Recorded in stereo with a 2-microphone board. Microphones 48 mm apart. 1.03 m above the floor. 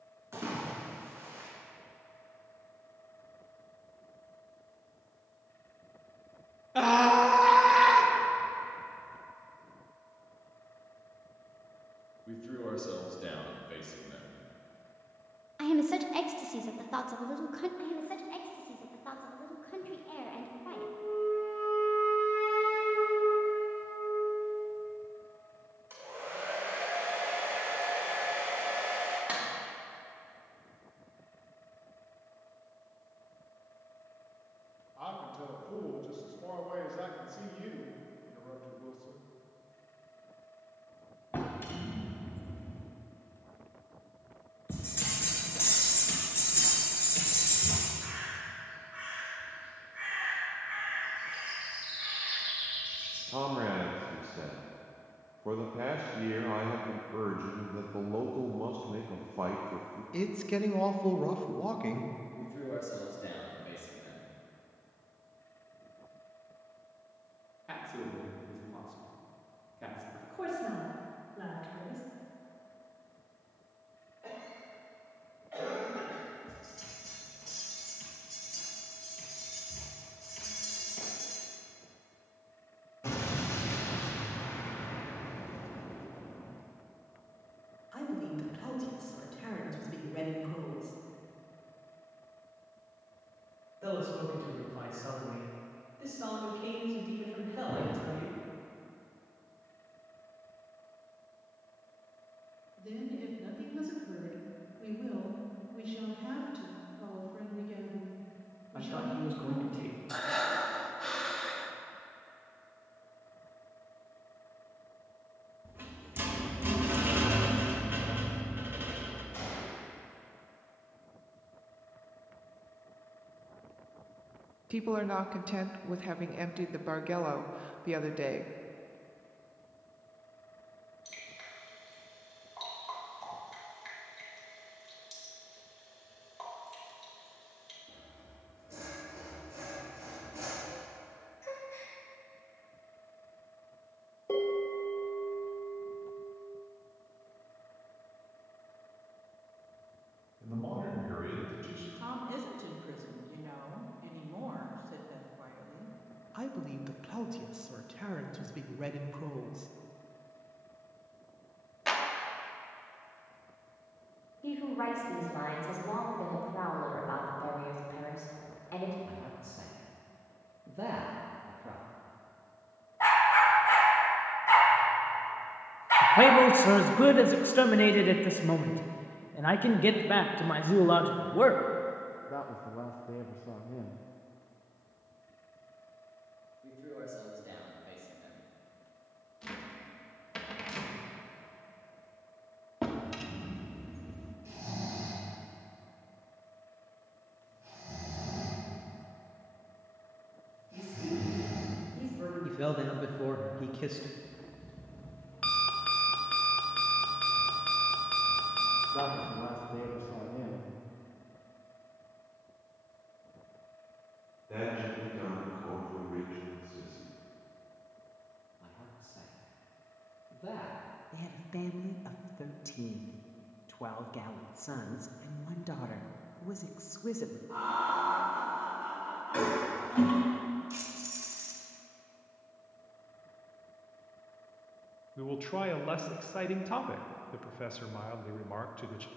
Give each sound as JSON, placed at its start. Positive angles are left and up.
{"t": 0.3, "sound": "a splash", "side_deg": -65, "distance_m": 2.5}
{"t": 6.8, "sound": "a scream", "side_deg": -10, "distance_m": 1.2}
{"t": 12.3, "sound": "a man speaking", "side_deg": 15, "distance_m": 1.5}
{"t": 15.6, "sound": "a woman speaking", "side_deg": -10, "distance_m": 0.7}
{"t": 17.8, "sound": "a woman speaking", "side_deg": 35, "distance_m": 1.0}
{"t": 20.7, "sound": "a flute", "side_deg": 20, "distance_m": 3.0}
{"t": 25.9, "sound": "a hair dryer", "side_deg": -55, "distance_m": 2.5}
{"t": 29.3, "sound": "a clap", "side_deg": -25, "distance_m": 2.0}
{"t": 35.0, "sound": "a man speaking", "side_deg": -15, "distance_m": 1.8}
{"t": 41.3, "sound": "a drawer", "side_deg": 50, "distance_m": 1.9}
{"t": 44.7, "sound": "a bell", "side_deg": 50, "distance_m": 2.5}
{"t": 48.0, "sound": "a bird", "side_deg": -25, "distance_m": 2.5}
{"t": 53.3, "sound": "a man speaking", "side_deg": -60, "distance_m": 0.7}
{"t": 60.1, "sound": "a man speaking", "side_deg": 20, "distance_m": 0.8}
{"t": 62.4, "sound": "a man speaking", "side_deg": 75, "distance_m": 2.0}
{"t": 67.7, "sound": "a man speaking", "side_deg": 5, "distance_m": 2.5}
{"t": 70.1, "sound": "a woman speaking", "side_deg": -20, "distance_m": 2.0}
{"t": 74.2, "sound": "a cough", "side_deg": -60, "distance_m": 4.0}
{"t": 76.5, "sound": "a bell", "side_deg": 5, "distance_m": 3.5}
{"t": 83.0, "sound": "an explosion", "side_deg": 75, "distance_m": 1.0}
{"t": 87.9, "sound": "a woman speaking", "side_deg": 10, "distance_m": 2.5}
{"t": 93.8, "sound": "a man speaking", "side_deg": -80, "distance_m": 3.5}
{"t": 97.7, "sound": "a thud", "side_deg": -45, "distance_m": 1.6}
{"t": 102.8, "sound": "a woman speaking", "side_deg": -25, "distance_m": 2.5}
{"t": 108.7, "sound": "a man speaking", "side_deg": -40, "distance_m": 2.0}
{"t": 110.1, "sound": "breathing", "side_deg": 5, "distance_m": 0.6}
{"t": 115.7, "sound": "a rattle", "side_deg": -50, "distance_m": 0.9}
{"t": 119.3, "sound": "a gunshot", "side_deg": 55, "distance_m": 3.0}
{"t": 124.7, "sound": "a woman speaking", "side_deg": -25, "distance_m": 0.5}
{"t": 131.1, "sound": "dripping", "side_deg": 0, "distance_m": 2.5}
{"t": 137.9, "sound": "sawing", "side_deg": -80, "distance_m": 3.5}
{"t": 141.4, "sound": "a gasp", "side_deg": 70, "distance_m": 1.4}
{"t": 144.3, "sound": "a bell", "side_deg": 85, "distance_m": 2.5}
{"t": 150.4, "sound": "a man speaking", "side_deg": -75, "distance_m": 3.0}
{"t": 151.9, "sound": "a woman speaking", "side_deg": -80, "distance_m": 1.3}
{"t": 156.3, "sound": "a woman speaking", "side_deg": -15, "distance_m": 0.8}
{"t": 161.9, "sound": "a clap", "side_deg": 5, "distance_m": 1.2}
{"t": 164.4, "sound": "a woman speaking", "side_deg": 70, "distance_m": 2.0}
{"t": 169.1, "sound": "a man speaking", "side_deg": -65, "distance_m": 0.9}
{"t": 173.0, "sound": "a dog barking", "side_deg": 75, "distance_m": 2.5}
{"t": 176.0, "sound": "a man speaking", "side_deg": 45, "distance_m": 0.6}
{"t": 182.3, "sound": "a woman speaking", "side_deg": 70, "distance_m": 0.5}
{"t": 186.6, "sound": "a man speaking", "side_deg": -65, "distance_m": 1.7}
{"t": 189.4, "sound": "a cupboard door", "side_deg": 15, "distance_m": 1.1}
{"t": 192.8, "sound": "a drawer", "side_deg": 0, "distance_m": 0.9}
{"t": 194.4, "sound": "snoring", "side_deg": -80, "distance_m": 3.0}
{"t": 200.7, "sound": "a woman speaking", "side_deg": -90, "distance_m": 4.0}
{"t": 202.4, "sound": "a man speaking", "side_deg": 10, "distance_m": 0.6}
{"t": 204.2, "sound": "an alarm clock", "side_deg": 30, "distance_m": 0.9}
{"t": 208.9, "sound": "a woman speaking", "side_deg": 65, "distance_m": 1.6}
{"t": 214.5, "sound": "a man speaking", "side_deg": -40, "distance_m": 3.5}
{"t": 218.6, "sound": "a man speaking", "side_deg": 45, "distance_m": 1.4}
{"t": 221.1, "sound": "a woman speaking", "side_deg": 75, "distance_m": 0.7}
{"t": 227.5, "sound": "laughter", "side_deg": -85, "distance_m": 3.5}
{"t": 229.3, "sound": "a toilet flushing", "side_deg": 35, "distance_m": 2.5}
{"t": 230.7, "sound": "keys jangling", "side_deg": -80, "distance_m": 1.0}
{"t": 235.2, "sound": "a man speaking", "side_deg": 25, "distance_m": 0.7}